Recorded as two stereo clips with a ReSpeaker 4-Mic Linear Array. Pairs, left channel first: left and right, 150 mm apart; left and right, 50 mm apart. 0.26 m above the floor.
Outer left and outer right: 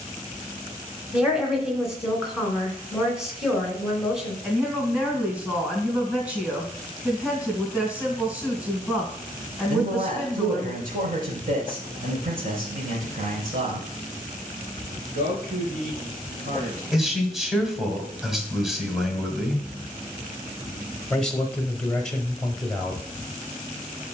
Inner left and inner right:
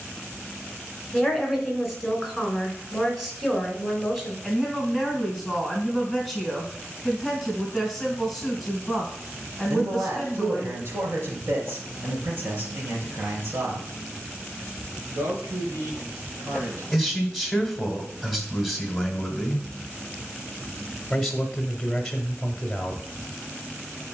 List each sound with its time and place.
1.1 s a woman speaking: 5° right (ahead or behind), 2.5 m
4.4 s a woman speaking: 10° right (ahead or behind), 3 m
9.7 s a man speaking: 60° right (ahead or behind), 4 m
15.1 s a man speaking: 60° right (ahead or behind), 3 m
16.9 s a man speaking: 5° right (ahead or behind), 1.8 m
21.1 s a man speaking: 5° left (ahead or behind), 1.1 m